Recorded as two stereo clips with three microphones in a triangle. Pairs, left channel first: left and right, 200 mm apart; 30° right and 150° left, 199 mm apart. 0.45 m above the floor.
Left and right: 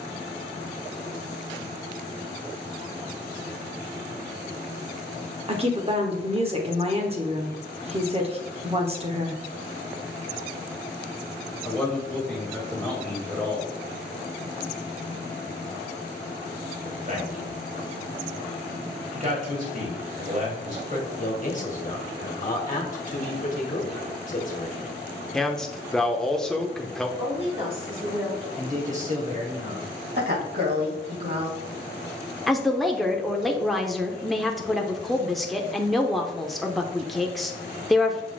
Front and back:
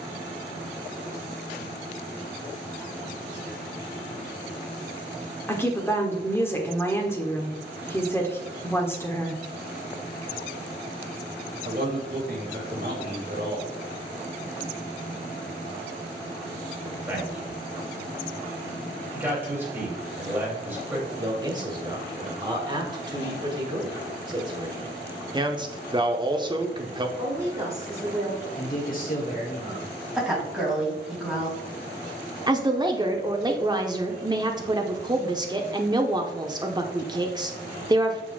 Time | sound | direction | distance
5.5 | a woman speaking | 95° right | 1.1 m
11.6 | a man speaking | 170° left | 2.5 m
16.9 | a man speaking | 130° right | 3 m
21.2 | a man speaking | 95° left | 1.6 m
25.3 | a man speaking | 175° left | 0.8 m
27.2 | a woman speaking | 140° right | 1.9 m
28.5 | a man speaking | 55° right | 1.4 m
30.1 | a woman speaking | 125° right | 3 m
32.5 | a woman speaking | straight behind | 0.7 m